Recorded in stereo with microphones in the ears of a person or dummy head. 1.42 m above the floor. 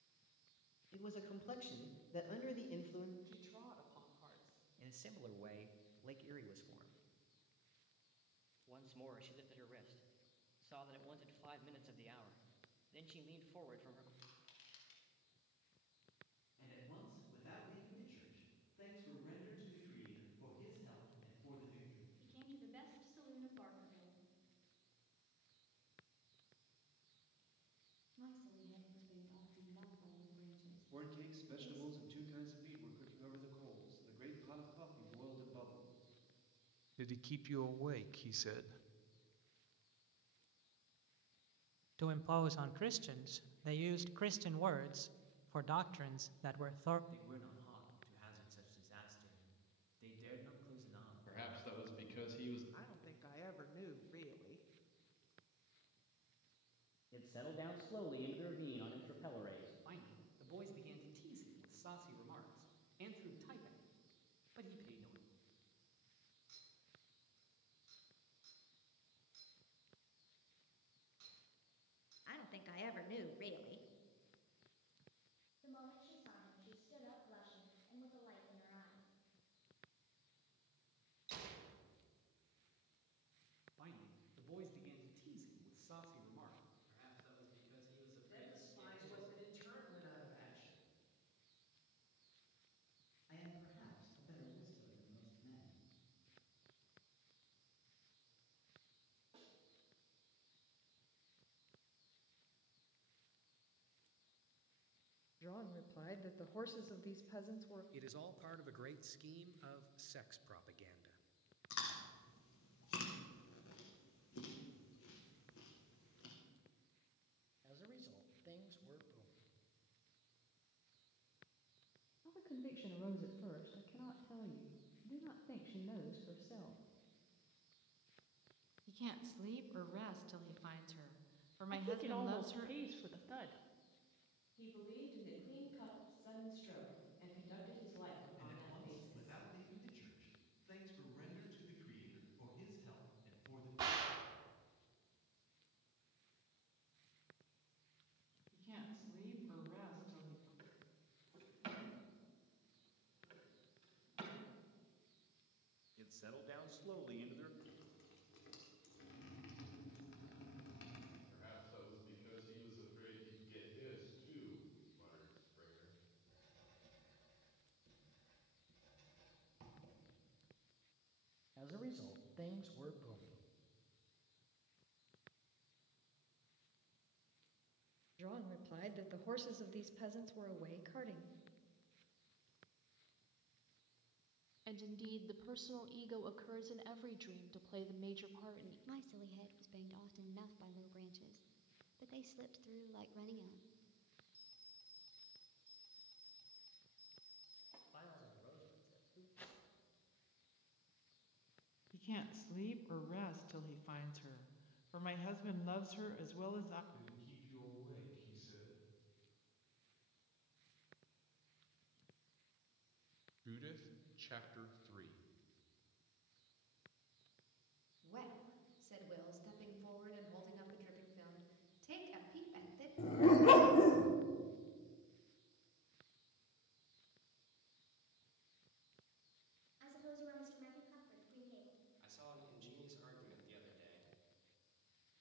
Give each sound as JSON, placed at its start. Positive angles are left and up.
{"t": 0.9, "sound": "a man speaking", "side_deg": 35, "distance_m": 1.1}
{"t": 3.2, "sound": "a woman speaking", "side_deg": -20, "distance_m": 1.8}
{"t": 4.8, "sound": "a man speaking", "side_deg": -40, "distance_m": 0.9}
{"t": 8.7, "sound": "a man speaking", "side_deg": -5, "distance_m": 1.3}
{"t": 14.2, "sound": "crushing", "side_deg": 65, "distance_m": 2.5}
{"t": 16.6, "sound": "a man speaking", "side_deg": 80, "distance_m": 3.5}
{"t": 22.2, "sound": "a woman speaking", "side_deg": -5, "distance_m": 4.0}
{"t": 28.2, "sound": "a woman speaking", "side_deg": -55, "distance_m": 2.5}
{"t": 30.9, "sound": "a man speaking", "side_deg": -25, "distance_m": 3.0}
{"t": 37.0, "sound": "a man speaking", "side_deg": -70, "distance_m": 0.5}
{"t": 42.0, "sound": "a man speaking", "side_deg": -80, "distance_m": 0.5}
{"t": 47.1, "sound": "a man speaking", "side_deg": -75, "distance_m": 2.0}
{"t": 51.3, "sound": "a man speaking", "side_deg": 45, "distance_m": 1.8}
{"t": 52.7, "sound": "a woman speaking", "side_deg": 15, "distance_m": 0.8}
{"t": 57.1, "sound": "a man speaking", "side_deg": 15, "distance_m": 0.9}
{"t": 59.9, "sound": "a man speaking", "side_deg": -50, "distance_m": 1.5}
{"t": 66.5, "sound": "a clink", "side_deg": -80, "distance_m": 7.0}
{"t": 72.3, "sound": "a woman speaking", "side_deg": 55, "distance_m": 1.0}
{"t": 75.6, "sound": "a woman speaking", "side_deg": 35, "distance_m": 1.8}
{"t": 81.3, "sound": "a gunshot", "side_deg": -50, "distance_m": 1.6}
{"t": 83.8, "sound": "a man speaking", "side_deg": -60, "distance_m": 1.2}
{"t": 86.9, "sound": "a man speaking", "side_deg": -90, "distance_m": 5.5}
{"t": 88.3, "sound": "a woman speaking", "side_deg": 60, "distance_m": 6.0}
{"t": 93.3, "sound": "a man speaking", "side_deg": 55, "distance_m": 4.5}
{"t": 99.3, "sound": "a snare drum", "side_deg": -30, "distance_m": 2.5}
{"t": 105.4, "sound": "a woman speaking", "side_deg": 15, "distance_m": 0.9}
{"t": 107.9, "sound": "a man speaking", "side_deg": -60, "distance_m": 0.7}
{"t": 111.7, "sound": "chewing", "side_deg": 65, "distance_m": 1.5}
{"t": 117.6, "sound": "a man speaking", "side_deg": -15, "distance_m": 1.2}
{"t": 122.2, "sound": "a woman speaking", "side_deg": 10, "distance_m": 0.9}
{"t": 128.9, "sound": "a woman speaking", "side_deg": -60, "distance_m": 1.1}
{"t": 131.7, "sound": "a woman speaking", "side_deg": -10, "distance_m": 0.7}
{"t": 134.6, "sound": "a woman speaking", "side_deg": 50, "distance_m": 7.0}
{"t": 138.4, "sound": "a man speaking", "side_deg": 85, "distance_m": 6.0}
{"t": 143.8, "sound": "a gunshot", "side_deg": -15, "distance_m": 1.0}
{"t": 148.5, "sound": "a woman speaking", "side_deg": -10, "distance_m": 3.0}
{"t": 150.6, "sound": "a drawer", "side_deg": -30, "distance_m": 2.5}
{"t": 156.0, "sound": "a man speaking", "side_deg": -75, "distance_m": 1.4}
{"t": 157.6, "sound": "dripping", "side_deg": 60, "distance_m": 1.7}
{"t": 161.3, "sound": "a man speaking", "side_deg": 50, "distance_m": 6.0}
{"t": 166.3, "sound": "writing", "side_deg": -65, "distance_m": 4.0}
{"t": 171.6, "sound": "a man speaking", "side_deg": -5, "distance_m": 0.8}
{"t": 178.2, "sound": "a woman speaking", "side_deg": -40, "distance_m": 1.0}
{"t": 184.7, "sound": "a woman speaking", "side_deg": -25, "distance_m": 0.7}
{"t": 188.9, "sound": "a woman speaking", "side_deg": -60, "distance_m": 0.7}
{"t": 194.3, "sound": "an alarm clock", "side_deg": -10, "distance_m": 1.9}
{"t": 197.9, "sound": "a man speaking", "side_deg": 40, "distance_m": 1.8}
{"t": 199.4, "sound": "a whoosh", "side_deg": 10, "distance_m": 1.2}
{"t": 201.9, "sound": "a woman speaking", "side_deg": 40, "distance_m": 0.7}
{"t": 206.9, "sound": "a man speaking", "side_deg": 35, "distance_m": 7.0}
{"t": 213.4, "sound": "a man speaking", "side_deg": -20, "distance_m": 1.3}
{"t": 218.0, "sound": "a woman speaking", "side_deg": -80, "distance_m": 3.0}
{"t": 223.0, "sound": "a dog barking", "side_deg": 35, "distance_m": 1.2}
{"t": 229.8, "sound": "a woman speaking", "side_deg": -65, "distance_m": 3.5}
{"t": 232.0, "sound": "a man speaking", "side_deg": -70, "distance_m": 4.5}